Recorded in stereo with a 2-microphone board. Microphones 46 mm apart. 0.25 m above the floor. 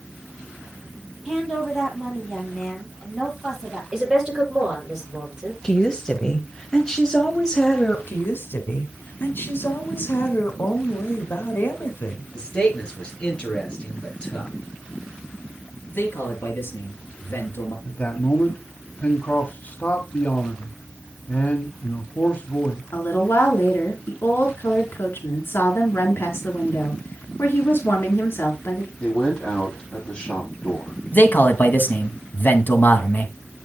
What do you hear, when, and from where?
1.2 s a woman speaking: centre (ahead or behind), 7.5 m
3.9 s a woman speaking: 10° right (ahead or behind), 7 m
5.6 s a woman speaking: 15° left (ahead or behind), 1.5 m
8.1 s a woman speaking: 55° left (ahead or behind), 2 m
12.3 s a man speaking: 20° left (ahead or behind), 5.5 m
15.9 s a man speaking: 55° left (ahead or behind), 3.5 m
17.9 s a man speaking: 35° left (ahead or behind), 1.5 m
22.9 s a woman speaking: 60° left (ahead or behind), 4 m
29.0 s a man speaking: 15° left (ahead or behind), 7.5 m
31.1 s a man speaking: 45° left (ahead or behind), 2 m